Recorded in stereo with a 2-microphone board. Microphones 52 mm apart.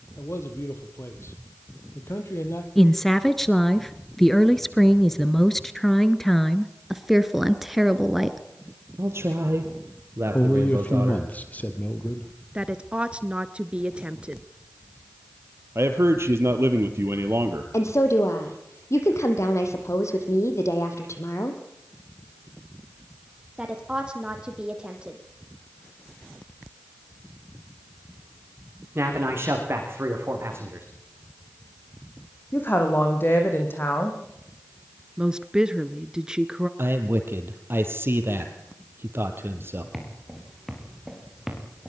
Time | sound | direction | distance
0.2 | a man speaking | 60° left (ahead or behind) | 3.5 m
2.8 | a woman speaking | 5° left (ahead or behind) | 1.4 m
6.9 | a woman speaking | 5° right (ahead or behind) | 1.6 m
9.0 | a man speaking | 60° right (ahead or behind) | 3 m
10.3 | a man speaking | 30° left (ahead or behind) | 2.5 m
12.6 | a woman speaking | 20° right (ahead or behind) | 1.1 m
15.8 | a man speaking | 60° right (ahead or behind) | 3 m
17.7 | a woman speaking | 70° left (ahead or behind) | 4.5 m
23.6 | a woman speaking | 15° right (ahead or behind) | 4 m
28.9 | a man speaking | 50° right (ahead or behind) | 7.5 m
32.5 | a woman speaking | 45° left (ahead or behind) | 6 m
35.2 | a woman speaking | 15° right (ahead or behind) | 1.1 m
36.8 | a man speaking | 50° right (ahead or behind) | 3.5 m
39.9 | footsteps | centre (ahead or behind) | 6.5 m